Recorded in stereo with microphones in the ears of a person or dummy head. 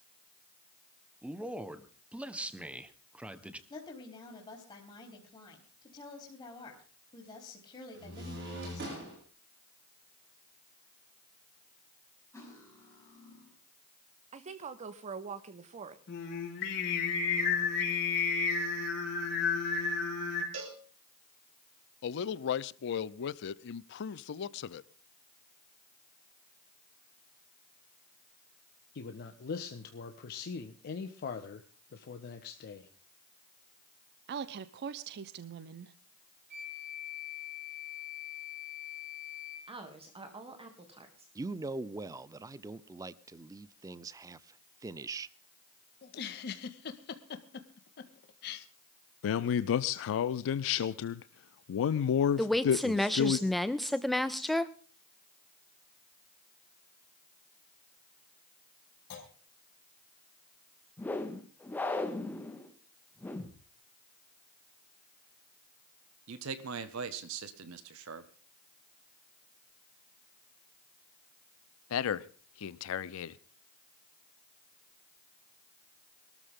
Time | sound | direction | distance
1.2 | a man speaking | 10° right (ahead or behind) | 1.3 m
3.7 | a woman speaking | 25° left (ahead or behind) | 4 m
7.9 | a door slam | 50° right (ahead or behind) | 9.5 m
12.3 | cutlery clinking | 15° left (ahead or behind) | 6.5 m
14.3 | a woman speaking | 30° right (ahead or behind) | 1.4 m
16.1 | singing | 60° left (ahead or behind) | 5 m
20.5 | a cowbell | 80° right | 5.5 m
22.0 | a man speaking | 60° left (ahead or behind) | 0.7 m
28.9 | a man speaking | 50° left (ahead or behind) | 1.4 m
34.3 | a woman speaking | 60° right (ahead or behind) | 0.8 m
36.5 | a flute | 40° right (ahead or behind) | 4 m
39.7 | a woman speaking | 25° right (ahead or behind) | 3 m
41.4 | a man speaking | 20° right (ahead or behind) | 0.8 m
46.0 | a giggle | 55° left (ahead or behind) | 1.7 m
49.2 | a man speaking | 65° left (ahead or behind) | 0.7 m
52.4 | a woman speaking | 5° right (ahead or behind) | 1.2 m
59.1 | a clunk | 60° left (ahead or behind) | 4 m
61.0 | a whoosh | 10° left (ahead or behind) | 1.5 m
66.3 | a man speaking | 75° right (ahead or behind) | 1.7 m
71.9 | a man speaking | 75° left (ahead or behind) | 0.9 m